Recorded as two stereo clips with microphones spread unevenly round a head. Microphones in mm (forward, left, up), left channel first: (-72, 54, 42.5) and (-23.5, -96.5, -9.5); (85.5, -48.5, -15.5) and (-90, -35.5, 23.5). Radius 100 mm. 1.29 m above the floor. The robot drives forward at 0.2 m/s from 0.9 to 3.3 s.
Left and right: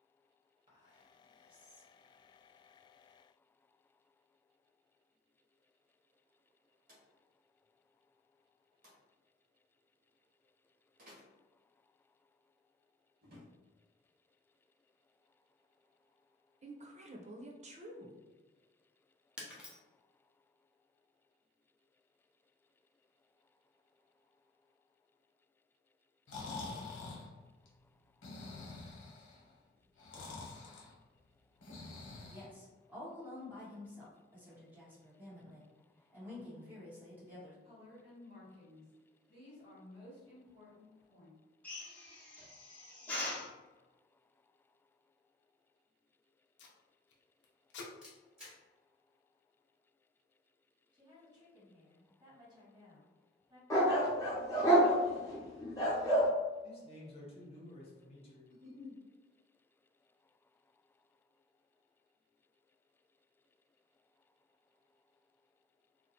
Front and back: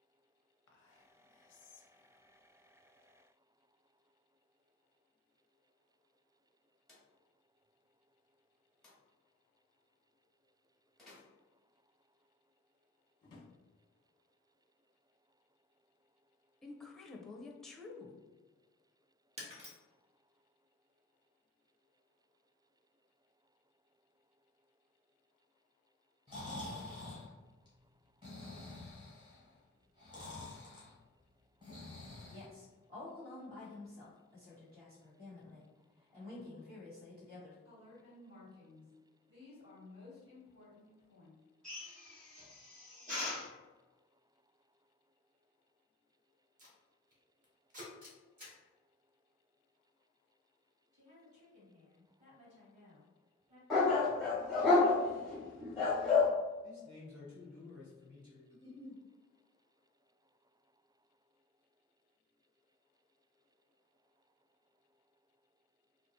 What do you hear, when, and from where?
0.7 s whispering: 10° right, 0.8 m; by 2.3 s 15° right, 0.5 m
6.9 s a drawer: 105° right, 1.3 m
13.2 s a drawer: 70° right, 0.9 m
16.6 s a woman speaking: 85° right, 0.5 m
19.4 s breaking glass: 170° right, 0.7 m
26.3 s snoring: 105° left, 0.8 m
32.3 s a woman speaking: 155° right, 1.3 m
37.6 s a woman speaking: 140° right, 1.8 m
41.6 s a drill: 170° left, 1.1 m
46.6 s tape being pulled: 120° left, 0.6 m
48.0 s a camera shutter: 170° right, 1.6 m
50.9 s a woman speaking: 135° right, 1.9 m
53.7 s a dog barking: 105° left, 0.7 m
56.6 s a man speaking: 165° left, 1.3 m
58.5 s a giggle: 120° right, 1.5 m